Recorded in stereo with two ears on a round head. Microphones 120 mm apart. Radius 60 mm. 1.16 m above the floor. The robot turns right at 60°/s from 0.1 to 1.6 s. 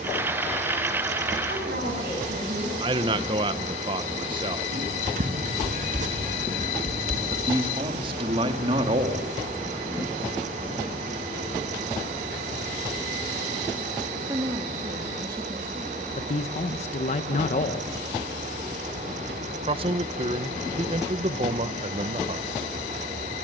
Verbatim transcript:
I do not go after the Father myself. These hawks delight not all. But these haunts delight not all. Crossing the clearing, he entered the boma and then the house.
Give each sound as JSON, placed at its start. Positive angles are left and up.
{"t": 1.5, "sound": "a woman speaking", "side_deg": -85, "distance_m": 9.5}
{"t": 2.8, "sound": "a man speaking", "side_deg": -35, "distance_m": 0.9}
{"t": 4.7, "sound": "writing", "side_deg": -60, "distance_m": 2.5}
{"t": 7.3, "sound": "a man speaking", "side_deg": -40, "distance_m": 2.5}
{"t": 14.3, "sound": "a woman speaking", "side_deg": -30, "distance_m": 1.6}
{"t": 16.2, "sound": "a man speaking", "side_deg": 55, "distance_m": 1.1}
{"t": 19.6, "sound": "a man speaking", "side_deg": -45, "distance_m": 0.7}